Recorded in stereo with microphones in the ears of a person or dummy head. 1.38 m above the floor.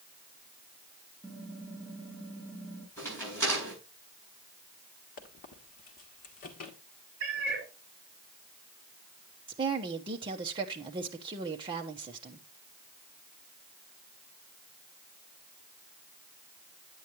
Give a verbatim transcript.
Spare me a detailed description of this peculiar traveling system.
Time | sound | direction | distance
1.2 | typing on a keyboard | 10° left (ahead or behind) | 4.5 m
3.0 | a crack | 10° left (ahead or behind) | 8 m
5.2 | a squeak | 45° left (ahead or behind) | 1.3 m
7.2 | a cat meowing | 60° right (ahead or behind) | 2.5 m
9.5 | a woman speaking | 25° right (ahead or behind) | 1.0 m